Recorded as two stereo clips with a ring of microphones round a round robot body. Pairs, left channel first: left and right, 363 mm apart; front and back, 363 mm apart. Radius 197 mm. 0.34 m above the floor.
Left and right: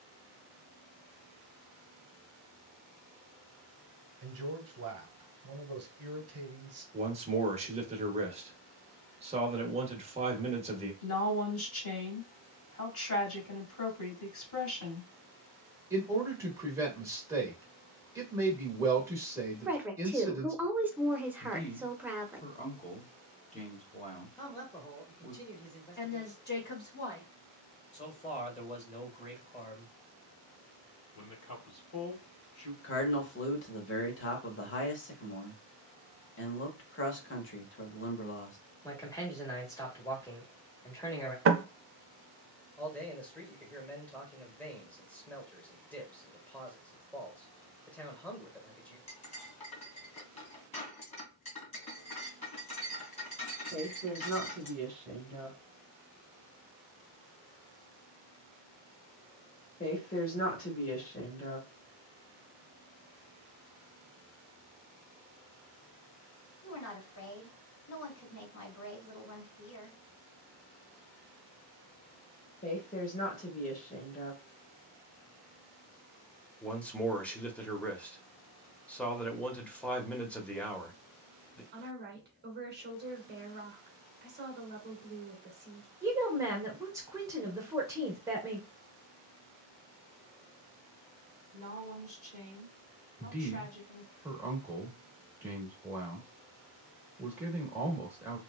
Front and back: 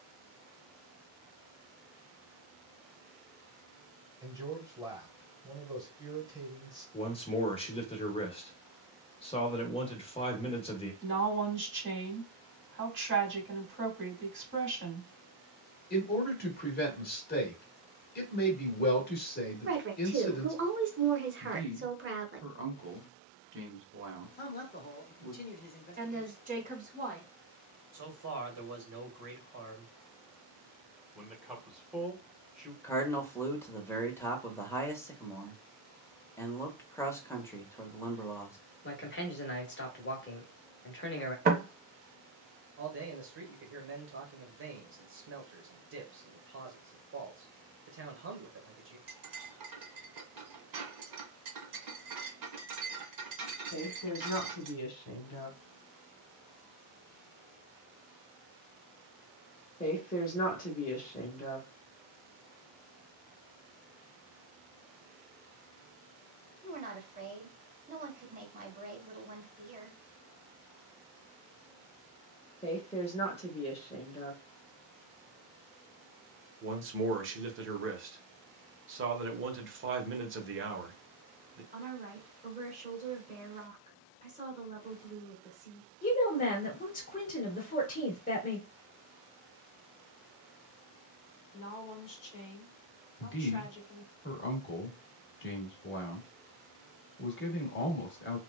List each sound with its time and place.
4.2 s a man speaking: 105° right, 1.4 m
6.9 s a man speaking: 50° right, 0.9 m
11.0 s a woman speaking: 130° left, 2.5 m
15.9 s a man speaking: 15° right, 1.2 m
19.6 s a woman speaking: 170° right, 1.0 m
21.4 s a man speaking: 150° left, 1.2 m
24.4 s a man speaking: 25° left, 1.2 m
26.0 s a woman speaking: 130° left, 1.8 m
27.9 s a man speaking: 155° left, 1.7 m
31.1 s a man speaking: 95° left, 1.7 m
32.8 s a man speaking: 75° left, 1.0 m
38.8 s a man speaking: 15° left, 1.1 m
41.5 s knocking: 125° right, 0.6 m
42.8 s a man speaking: 170° left, 1.6 m
49.1 s cutlery clinking: 160° left, 1.7 m
53.7 s a woman speaking: 5° right, 1.3 m
59.8 s a woman speaking: 45° left, 1.1 m
66.6 s a woman speaking: 120° left, 1.9 m
72.6 s a woman speaking: 55° left, 1.1 m
76.6 s a man speaking: 175° left, 1.0 m
81.7 s a woman speaking: 125° right, 1.6 m
86.0 s a woman speaking: 20° right, 1.0 m
91.5 s a woman speaking: 25° left, 1.6 m
93.2 s a man speaking: 10° right, 1.0 m